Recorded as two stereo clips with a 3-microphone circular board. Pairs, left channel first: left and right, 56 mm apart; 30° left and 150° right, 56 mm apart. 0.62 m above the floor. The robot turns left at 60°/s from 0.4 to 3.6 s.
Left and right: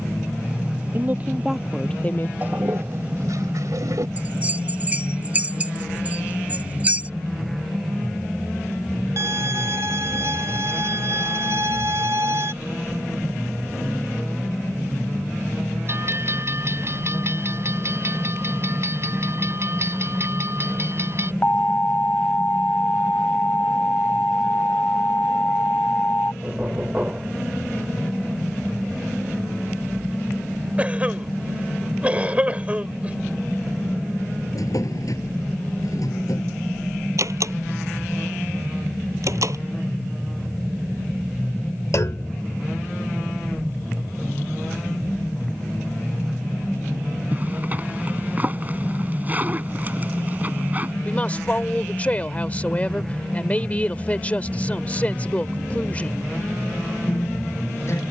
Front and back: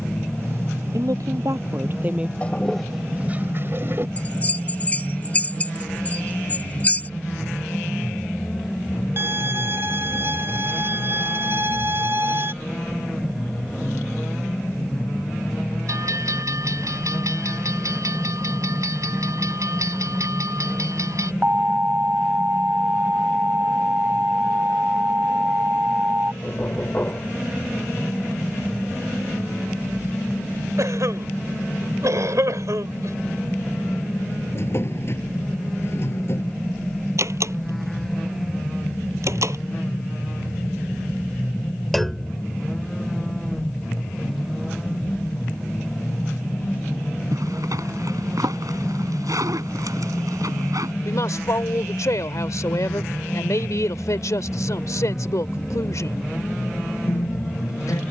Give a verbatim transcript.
In looking backward, they may fall. We must follow the trail, howsoever, and maybe it'll fetch us to some sensible conclusion.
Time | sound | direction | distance
0.9 | a woman speaking | 140° right | ?
2.4 | a toilet flushing | 35° right | ?
4.2 | a bell | 30° right | ?
9.2 | a violin | 110° right | ?
15.9 | a bell | 130° right | ?
21.4 | an alarm | 150° left | ?
26.4 | knocking | 25° right | ?
30.8 | a cough | 155° right | ?
34.5 | a drawer | 75° left | ?
37.2 | a door slam | 120° right | ?
41.9 | a clunk | 115° left | ?
47.3 | a zipper | 150° right | ?
51.0 | a woman speaking | 25° left | ?
57.1 | a guitar | 50° left | ?